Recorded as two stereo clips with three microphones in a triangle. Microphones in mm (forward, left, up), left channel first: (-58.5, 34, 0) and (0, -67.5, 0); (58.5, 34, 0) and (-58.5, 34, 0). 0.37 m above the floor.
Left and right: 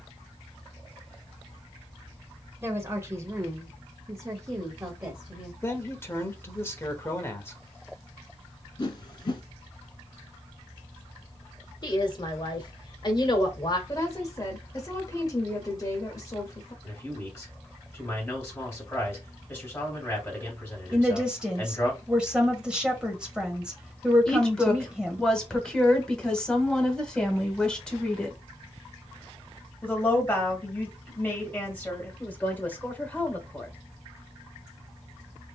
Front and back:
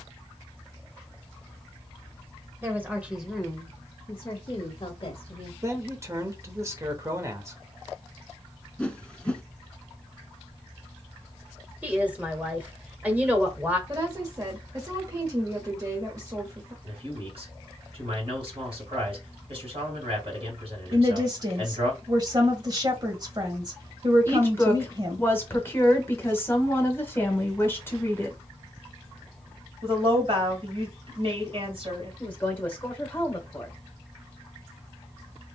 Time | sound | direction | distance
2.6 | a woman speaking | 120° right | 1.1 m
5.6 | a man speaking | 160° left | 0.9 m
8.8 | a whoosh | 80° left | 0.6 m
11.8 | a woman speaking | 110° left | 1.2 m
13.9 | a woman speaking | 155° left | 1.1 m
16.8 | a man speaking | straight behind | 2.5 m
20.9 | a woman speaking | 140° right | 1.5 m
24.2 | a woman speaking | 45° left | 1.3 m
29.8 | a woman speaking | 170° right | 1.9 m
32.2 | a woman speaking | 60° left | 1.1 m